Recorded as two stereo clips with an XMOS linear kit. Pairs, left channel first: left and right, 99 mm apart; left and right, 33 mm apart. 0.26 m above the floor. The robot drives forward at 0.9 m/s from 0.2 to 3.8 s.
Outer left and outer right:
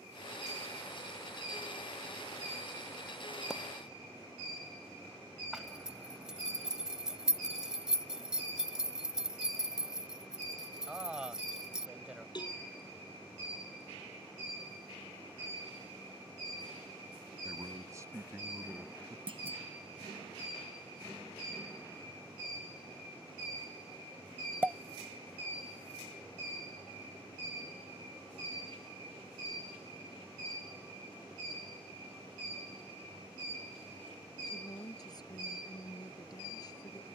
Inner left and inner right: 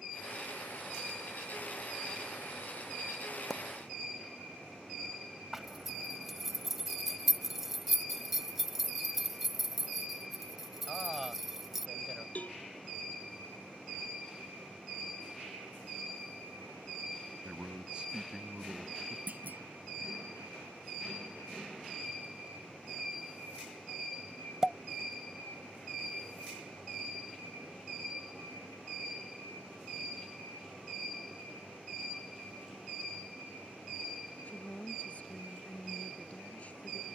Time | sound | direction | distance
3.5 | a pop | 5° right (ahead or behind) | ?
5.5 | a zipper | 5° right (ahead or behind) | ?
10.9 | a man speaking | 10° right (ahead or behind) | ?
12.3 | a cowbell | 45° left (ahead or behind) | ?
17.4 | a man speaking | 30° right (ahead or behind) | ?
19.3 | a clunk | 55° right (ahead or behind) | ?
24.6 | a pop | 15° right (ahead or behind) | ?
34.5 | a woman speaking | 40° left (ahead or behind) | ?